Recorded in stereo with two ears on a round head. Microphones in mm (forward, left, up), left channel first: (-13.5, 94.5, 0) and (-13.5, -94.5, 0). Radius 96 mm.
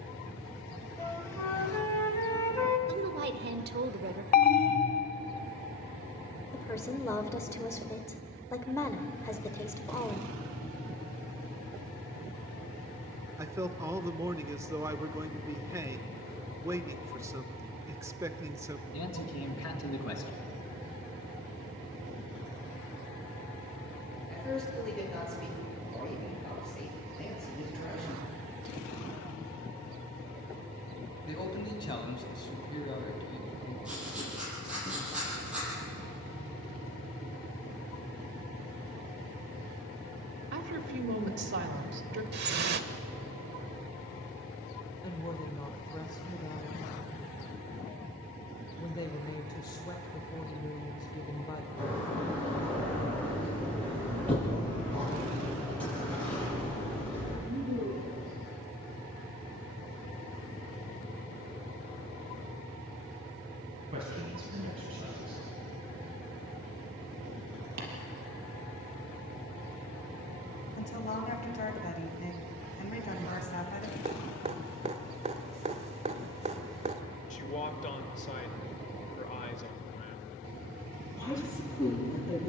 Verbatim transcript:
On the right hand told the river. The person loved as to us fit, like manna has the taste of olive. I felt all the morning as though I were going to be hanged, waiting for something, expecting something. The answer came pat to the question. At first, Billy did not speak, or even vouchsafe glance in his direction. They openly challenged the superiority of the woman. After a few moments' silence, Dirk said, and were they not oppressed, madame, when they were made to sweat before the millions given by the questions and exercises. Until long after dark that evening, Henry Dunbar sat by the... She walked on beside him, her eyes on the ground. Why suppose that there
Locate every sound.
1.0 s a flute: 15° left (ahead or behind), 2.0 m
2.9 s a woman speaking: 50° right (ahead or behind), 1.1 m
4.3 s an alarm: 40° left (ahead or behind), 1.6 m
6.5 s a woman speaking: 15° left (ahead or behind), 1.4 m
13.4 s a man speaking: 15° right (ahead or behind), 0.7 m
18.9 s a man speaking: 75° left (ahead or behind), 4 m
24.3 s a man speaking: 5° left (ahead or behind), 8.5 m
31.3 s a man speaking: 20° left (ahead or behind), 3 m
33.8 s writing: 5° right (ahead or behind), 6.5 m
40.5 s a woman speaking: 55° right (ahead or behind), 1.6 m
42.3 s dripping: 50° right (ahead or behind), 1.0 m
45.0 s a woman speaking: 20° left (ahead or behind), 1.3 m
51.8 s a door slam: 5° left (ahead or behind), 7 m
57.5 s a woman speaking: 35° right (ahead or behind), 6.5 m
63.9 s a man speaking: 25° right (ahead or behind), 2.5 m
67.8 s tapping: 45° right (ahead or behind), 4.5 m
70.8 s a woman speaking: 35° left (ahead or behind), 3 m
74.0 s dripping: 30° right (ahead or behind), 1.3 m
77.3 s a man speaking: 35° left (ahead or behind), 1.5 m
81.1 s a woman speaking: 15° left (ahead or behind), 9.5 m